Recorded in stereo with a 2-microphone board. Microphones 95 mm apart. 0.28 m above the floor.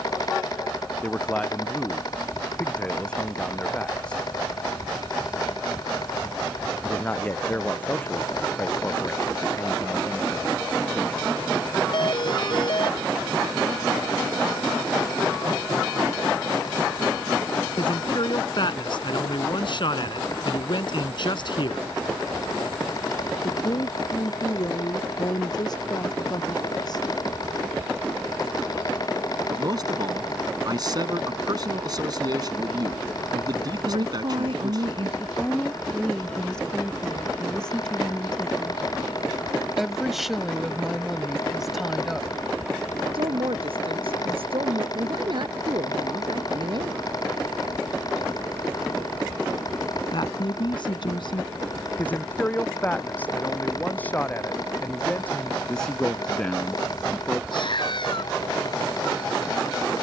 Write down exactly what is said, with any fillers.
They were clad in blue, pigtails hung down their backs. It is not yet clear what socialist Freight Corporation contains in the His imperial fatness had only one shot at it, and it went in just here. The King's Country Road ran just past Buckingham. Most of all, I severed a personal association with you of the deepest affection and every shilling of my money is tied up. Still more distance, and still more. Why not here, anyway? That may be, Sir Joseph. His imperial fatness had only one shot at it, and he went in. The seagull down and broke.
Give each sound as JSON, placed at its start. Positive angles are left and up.
{"t": 1.0, "sound": "a man speaking", "side_deg": 10}
{"t": 6.8, "sound": "a man speaking", "side_deg": 20}
{"t": 11.9, "sound": "a doorbell", "side_deg": 55}
{"t": 17.8, "sound": "a man speaking", "side_deg": 55}
{"t": 23.4, "sound": "a woman speaking", "side_deg": 45}
{"t": 29.5, "sound": "a man speaking", "side_deg": -45}
{"t": 33.9, "sound": "a woman speaking", "side_deg": -65}
{"t": 35.2, "sound": "a woman speaking", "side_deg": 10}
{"t": 39.8, "sound": "a woman speaking", "side_deg": 0}
{"t": 43.1, "sound": "a woman speaking", "side_deg": -70}
{"t": 45.0, "sound": "a woman speaking", "side_deg": -55}
{"t": 50.1, "sound": "a woman speaking", "side_deg": 60}
{"t": 52.0, "sound": "a man speaking", "side_deg": 15}
{"t": 55.7, "sound": "a man speaking", "side_deg": 10}
{"t": 57.5, "sound": "a cat meowing", "side_deg": 55}